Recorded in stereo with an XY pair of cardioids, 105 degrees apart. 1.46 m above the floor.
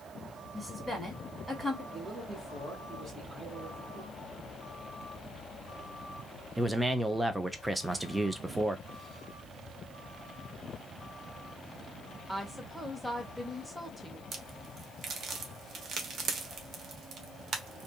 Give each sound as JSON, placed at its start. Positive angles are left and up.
{"t": 0.5, "sound": "a woman speaking", "azimuth_deg": -10, "distance_m": 2.0}
{"t": 1.9, "sound": "a man speaking", "azimuth_deg": -25, "distance_m": 1.6}
{"t": 6.6, "sound": "a man speaking", "azimuth_deg": -10, "distance_m": 0.7}
{"t": 12.3, "sound": "a woman speaking", "azimuth_deg": -5, "distance_m": 1.0}
{"t": 14.3, "sound": "a crack", "azimuth_deg": -55, "distance_m": 0.9}